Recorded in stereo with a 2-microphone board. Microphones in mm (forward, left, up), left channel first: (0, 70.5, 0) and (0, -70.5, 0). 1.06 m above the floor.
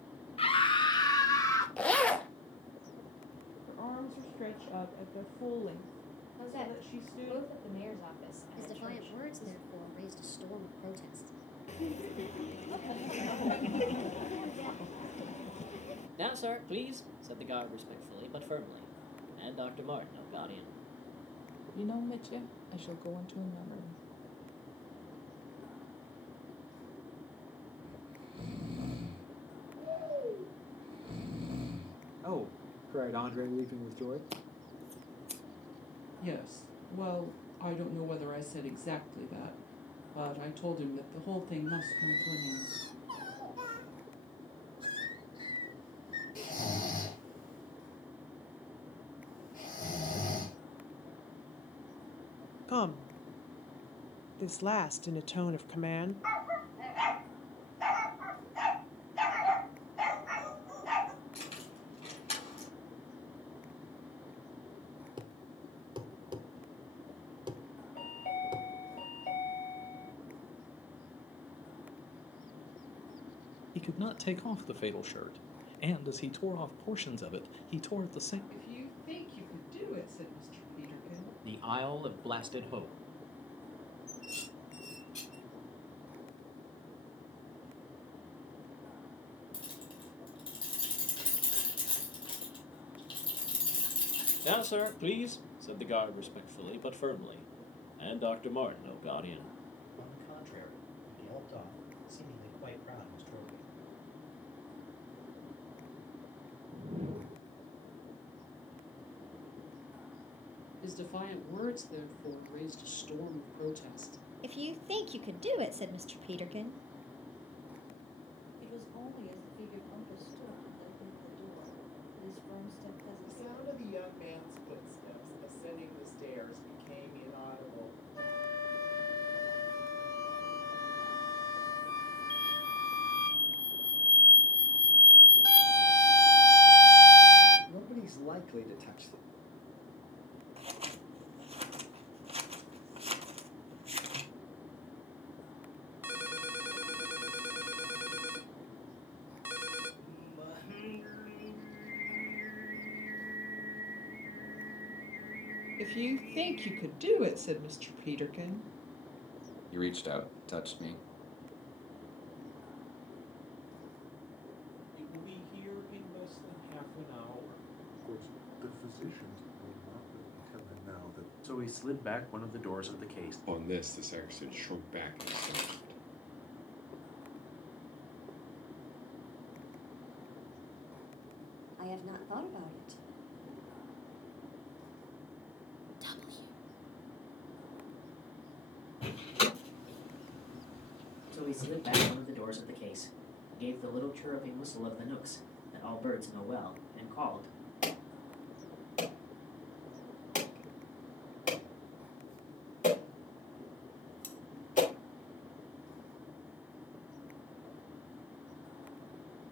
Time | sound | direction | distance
0.4 | a scream | 45° left (ahead or behind) | 0.7 m
1.8 | a zipper | 10° left (ahead or behind) | 1.0 m
3.7 | a woman speaking | 60° left (ahead or behind) | 0.9 m
6.4 | a woman speaking | 50° left (ahead or behind) | 5 m
8.6 | a woman speaking | 65° left (ahead or behind) | 1.2 m
11.7 | laughter | 55° left (ahead or behind) | 0.7 m
16.2 | a man speaking | 55° right (ahead or behind) | 1.0 m
21.8 | a woman speaking | 40° left (ahead or behind) | 1.0 m
27.8 | snoring | 40° right (ahead or behind) | 1.5 m
32.2 | a man speaking | 25° right (ahead or behind) | 1.2 m
34.3 | scissors | 50° right (ahead or behind) | 1.1 m
36.2 | a woman speaking | 65° left (ahead or behind) | 1.4 m
41.7 | singing | 35° right (ahead or behind) | 2.0 m
46.4 | snoring | 70° left (ahead or behind) | 3 m
52.7 | a woman speaking | 45° left (ahead or behind) | 0.6 m
56.2 | a dog barking | centre (ahead or behind) | 2.5 m
61.4 | keys jangling | 45° left (ahead or behind) | 4.5 m
65.2 | a thud | 35° right (ahead or behind) | 0.8 m
68.0 | a chime | 85° left | 3.5 m
73.8 | a man speaking | 50° left (ahead or behind) | 0.6 m
78.5 | a woman speaking | 70° left (ahead or behind) | 1.6 m
81.4 | a man speaking | 35° right (ahead or behind) | 1.0 m
84.1 | dishes clattering | 50° left (ahead or behind) | 3 m
89.5 | keys jangling | 35° left (ahead or behind) | 3.5 m
94.4 | a man speaking | 60° left (ahead or behind) | 1.0 m
100.0 | a man speaking | 60° left (ahead or behind) | 5.5 m
106.7 | a whoosh | 50° right (ahead or behind) | 0.9 m
110.8 | a woman speaking | 65° left (ahead or behind) | 1.8 m
114.4 | a woman speaking | 45° right (ahead or behind) | 0.7 m
118.6 | a woman speaking | 50° left (ahead or behind) | 4 m
123.2 | a woman speaking | 65° left (ahead or behind) | 5 m
128.2 | a flute | 25° left (ahead or behind) | 2.5 m
132.3 | an explosion | 10° left (ahead or behind) | 4 m
135.4 | a violin | 25° left (ahead or behind) | 1.0 m
137.7 | a man speaking | 75° left (ahead or behind) | 1.7 m
140.6 | scissors | 45° right (ahead or behind) | 0.8 m
146.0 | a ringtone | 15° right (ahead or behind) | 0.7 m
150.0 | singing | 75° left (ahead or behind) | 2.5 m
155.8 | a woman speaking | 50° right (ahead or behind) | 1.3 m
159.7 | a man speaking | 40° left (ahead or behind) | 1.2 m
164.9 | a man speaking | 30° left (ahead or behind) | 3.5 m
168.0 | a man speaking | 15° right (ahead or behind) | 2 m
171.4 | a man speaking | 10° left (ahead or behind) | 1.6 m
173.5 | a man speaking | 80° right | 1.4 m
175.2 | a pop | 40° left (ahead or behind) | 3 m
181.8 | a woman speaking | 70° right (ahead or behind) | 1.9 m
186.0 | whispering | 30° right (ahead or behind) | 1.0 m
189.0 | a door slam | 45° left (ahead or behind) | 5 m
191.3 | a man speaking | 50° left (ahead or behind) | 6 m
197.8 | an alarm | 60° left (ahead or behind) | 3 m
204.2 | cutlery clinking | 15° left (ahead or behind) | 0.8 m